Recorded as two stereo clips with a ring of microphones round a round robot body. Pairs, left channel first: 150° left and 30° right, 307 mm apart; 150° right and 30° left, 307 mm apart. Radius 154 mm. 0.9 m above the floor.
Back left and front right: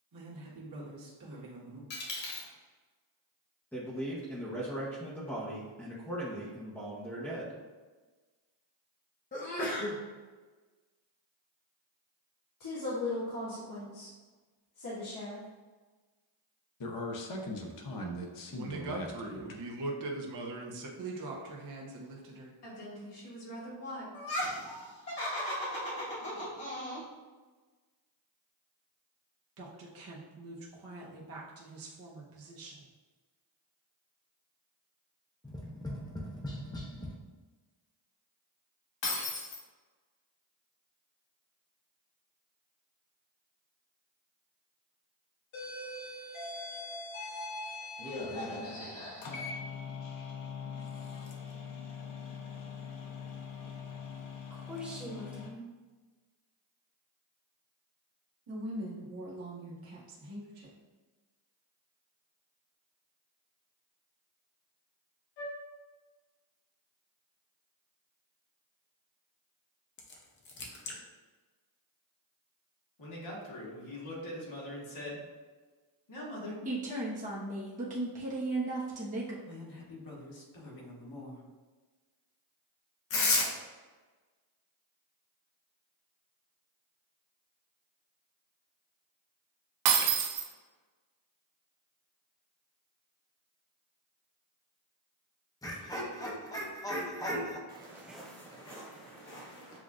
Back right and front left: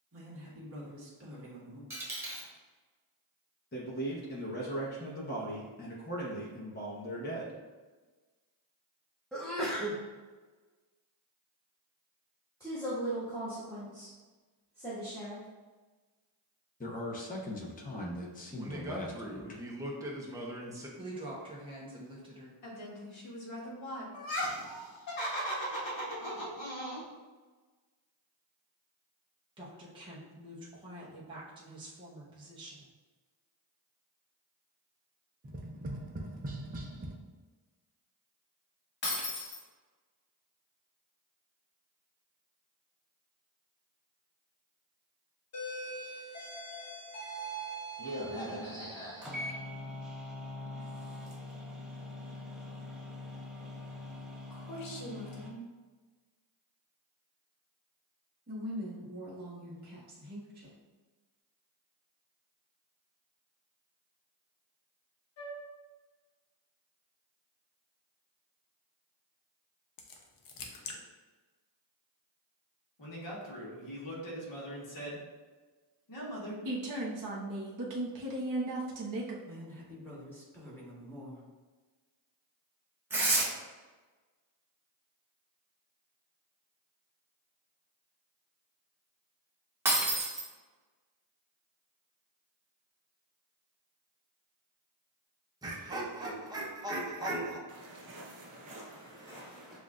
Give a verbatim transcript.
My unhappy brother is starving on the moon. They believed in the resurrection of the body and accordingly embalmed their dead. "'Tis of little consequence," said the sheriff. There are seconds of time that seem to last. When he got through, he looked at his mother and simply dropped her hands and lifted her. Evidently, she was rather wild. Doctor Kemp moved quietly back to his former position. Of course she will do. The women wore long-eared caps and handkerchiefs. When they got through, he looked at his mother and said, "Now, Mother." He turns on me, looking pity enough to nick at my unhappy brother is starving on the moor.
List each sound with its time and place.
0.1 s a man speaking: 10° right, 1.5 m
1.9 s a dropped coin: 110° left, 1.3 m
3.7 s a man speaking: 130° right, 0.8 m
9.3 s a sneeze: 125° left, 0.6 m
12.6 s a woman speaking: 130° left, 1.3 m
16.8 s a man speaking: 150° left, 0.8 m
18.6 s a man speaking: 50° right, 0.8 m
21.0 s a woman speaking: 45° right, 0.8 m
22.6 s a woman speaking: 175° right, 1.8 m
24.1 s laughter: 165° right, 1.3 m
29.6 s a woman speaking: 40° right, 0.9 m
35.4 s tapping: 80° left, 0.5 m
39.0 s breaking glass: 155° left, 1.2 m
45.5 s a doorbell: 175° left, 1.4 m
49.2 s a microwave: 120° left, 0.6 m
54.5 s a woman speaking: 115° right, 1.0 m
58.5 s a woman speaking: 30° right, 1.7 m
65.4 s a flute: 165° left, 1.4 m
70.0 s a crack: 155° right, 0.7 m
73.0 s a man speaking: straight behind, 1.4 m
76.7 s a woman speaking: 35° left, 1.2 m
79.5 s a man speaking: 125° left, 1.3 m
83.1 s tearing paper: 110° left, 0.7 m
89.8 s breaking glass: 50° right, 0.7 m
95.6 s laughter: 90° left, 0.7 m
97.7 s footsteps: 40° left, 1.2 m; by 99.8 s 120° left, 1.4 m